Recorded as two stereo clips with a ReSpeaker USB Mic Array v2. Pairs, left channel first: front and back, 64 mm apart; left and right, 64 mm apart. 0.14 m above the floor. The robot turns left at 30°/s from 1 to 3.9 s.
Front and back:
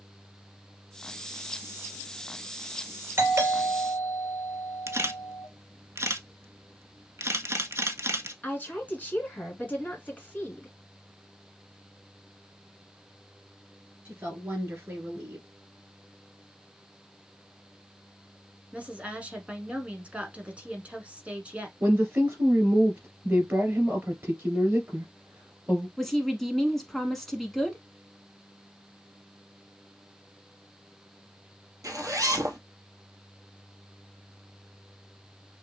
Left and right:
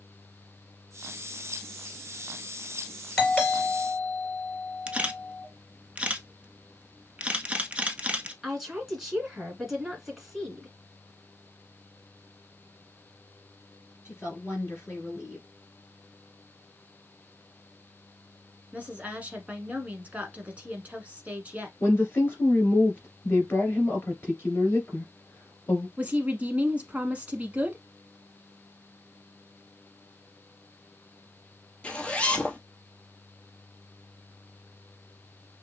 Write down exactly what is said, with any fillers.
I tried to cheer her, but did not succeed. She felt wonderfully relieved. Missus Ashe had by no means got to the tea and toast stage yet. When the things were removed, they brought him a particular liquor. Of Was he redeeming his promise to be good?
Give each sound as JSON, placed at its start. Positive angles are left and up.
{"t": 3.2, "sound": "a doorbell", "azimuth_deg": 160, "distance_m": 3.5}
{"t": 4.9, "sound": "a camera shutter", "azimuth_deg": -155, "distance_m": 0.6}
{"t": 8.4, "sound": "a woman speaking", "azimuth_deg": -15, "distance_m": 1.7}
{"t": 14.1, "sound": "a woman speaking", "azimuth_deg": 130, "distance_m": 2.5}
{"t": 18.7, "sound": "a woman speaking", "azimuth_deg": -135, "distance_m": 1.2}
{"t": 21.8, "sound": "a woman speaking", "azimuth_deg": 135, "distance_m": 2.0}
{"t": 26.0, "sound": "a woman speaking", "azimuth_deg": -75, "distance_m": 1.1}
{"t": 31.8, "sound": "a zipper", "azimuth_deg": 160, "distance_m": 0.9}